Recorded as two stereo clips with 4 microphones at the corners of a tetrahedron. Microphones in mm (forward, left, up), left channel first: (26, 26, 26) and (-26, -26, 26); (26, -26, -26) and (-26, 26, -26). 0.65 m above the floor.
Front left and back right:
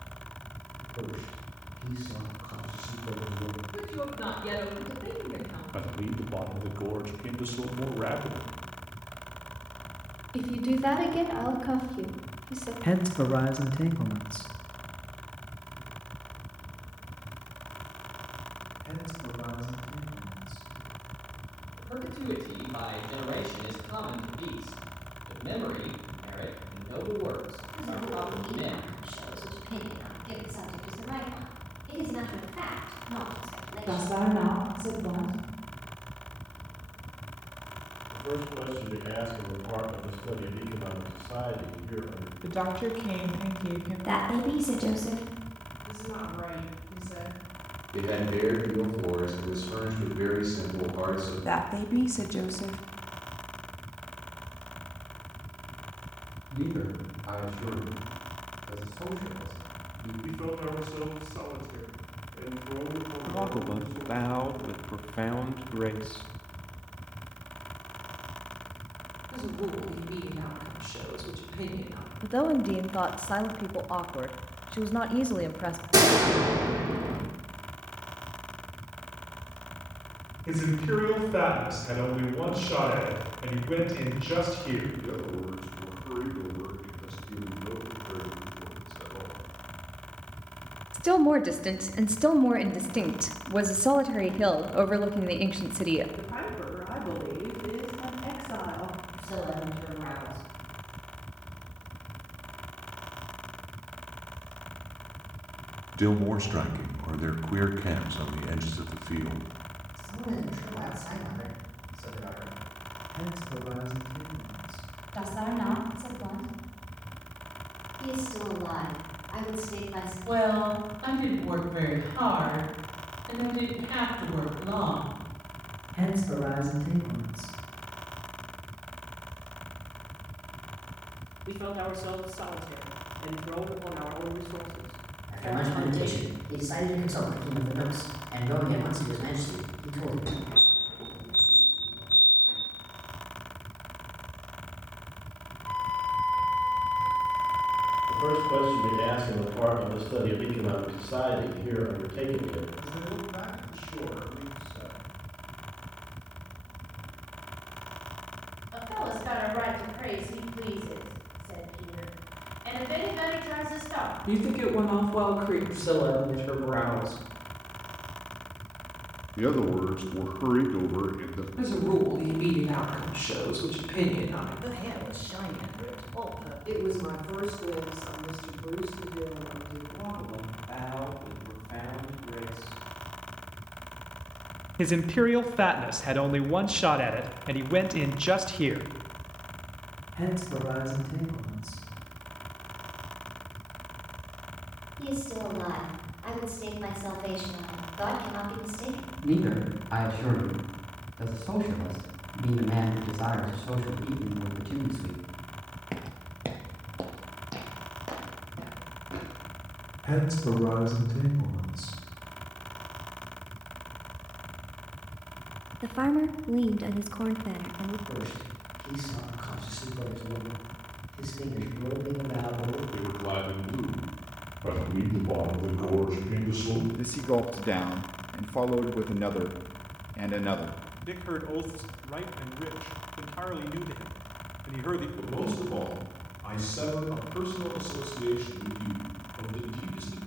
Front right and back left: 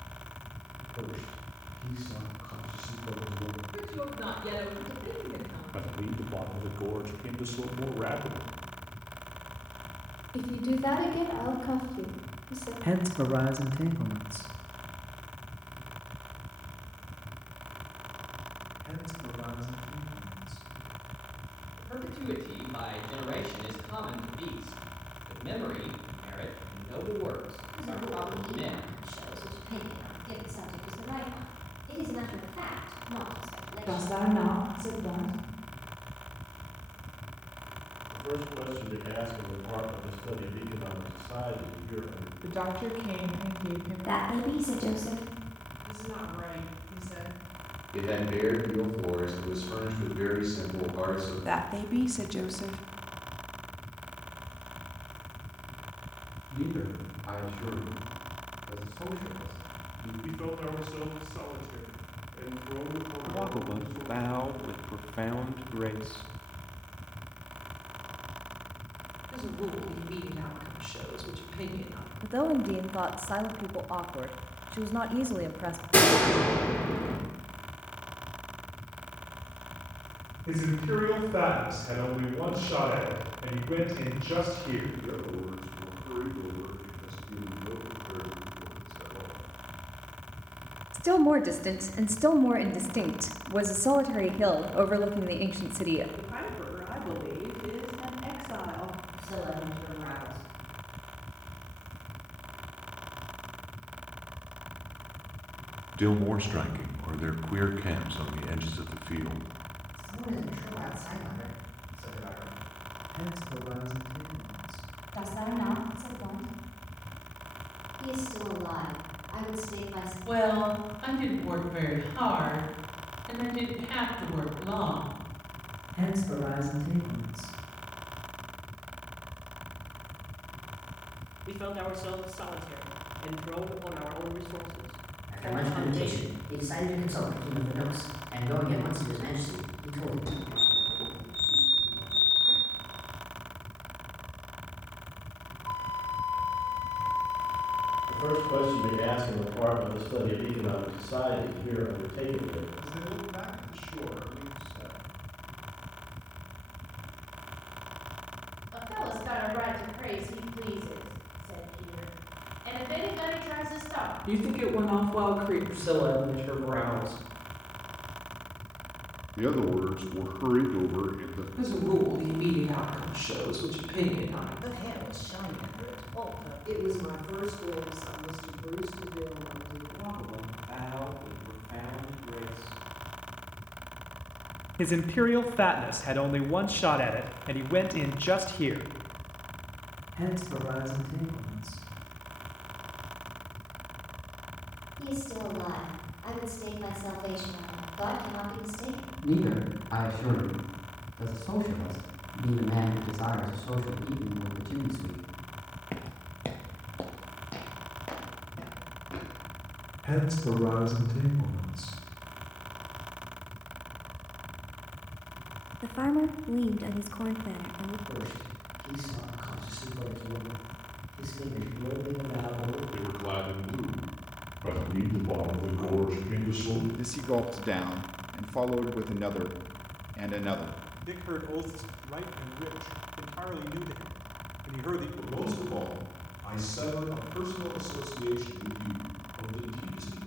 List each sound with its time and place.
0.9 s a man speaking: 115° right, 2 m
3.7 s a woman speaking: 100° left, 3 m
5.7 s a man speaking: 175° left, 1.3 m
10.3 s a woman speaking: 55° right, 1.5 m
12.8 s a man speaking: 110° left, 0.6 m
18.8 s a man speaking: 45° left, 3 m
21.8 s a man speaking: 150° right, 4 m
27.8 s a woman speaking: 155° left, 5.5 m
33.9 s a woman speaking: 120° right, 2 m
38.1 s a man speaking: straight behind, 5 m
42.4 s a woman speaking: 150° left, 1.1 m
44.1 s a woman speaking: 40° right, 1.4 m
45.9 s a woman speaking: 50° left, 2.5 m
47.9 s a man speaking: 145° right, 5.5 m
51.5 s a woman speaking: 50° left, 0.9 m
56.5 s a man speaking: 115° right, 4 m
60.2 s a man speaking: 155° right, 2.0 m
63.3 s a man speaking: straight ahead, 0.7 m
69.3 s a woman speaking: 145° right, 2 m
72.2 s a woman speaking: 105° left, 0.6 m
75.9 s a door slam: 115° right, 1.3 m
80.5 s a man speaking: 140° left, 3 m
85.0 s a man speaking: 125° left, 5 m
90.9 s a woman speaking: 155° left, 0.6 m
96.2 s a woman speaking: 60° left, 1.6 m
99.1 s a woman speaking: 105° left, 5 m
106.0 s a man speaking: 165° right, 1.0 m
110.0 s a man speaking: 165° right, 6 m
113.1 s a man speaking: 150° left, 5 m
115.1 s a woman speaking: 30° right, 4.5 m
118.0 s a woman speaking: 115° left, 5.5 m
120.2 s a woman speaking: 140° right, 4 m
125.9 s a man speaking: 160° left, 5 m
131.5 s a man speaking: 145° right, 1.9 m
135.3 s a man speaking: 165° right, 4.5 m
140.3 s a fire alarm: 5° right, 3.5 m
145.7 s a flute: 15° right, 0.6 m
148.1 s a man speaking: 65° right, 2.5 m
152.8 s a man speaking: 40° left, 3 m
158.7 s a woman speaking: 170° left, 5.5 m
164.3 s a woman speaking: 80° left, 1.7 m
165.7 s a woman speaking: 80° left, 3 m
169.4 s a man speaking: 95° left, 0.9 m
171.6 s a woman speaking: 105° left, 4.5 m
174.6 s a man speaking: 75° right, 2 m
176.7 s a woman speaking: 155° left, 6 m
179.9 s a man speaking: 90° left, 4.5 m
184.8 s a man speaking: 65° right, 0.6 m
190.2 s a man speaking: 95° left, 4 m
195.0 s a woman speaking: 65° right, 3.5 m
199.2 s a man speaking: 60° right, 4 m
205.9 s footsteps: 45° right, 0.6 m; by 209.3 s 110° right, 3 m
210.0 s a man speaking: 40° left, 2 m
215.8 s a woman speaking: 75° right, 0.6 m
218.1 s a man speaking: 125° left, 5.5 m
222.9 s a man speaking: 35° left, 1.3 m
224.6 s a man speaking: 145° right, 4 m
227.0 s a man speaking: 65° left, 0.6 m
231.0 s a man speaking: 105° left, 0.9 m
235.2 s a man speaking: 15° right, 4 m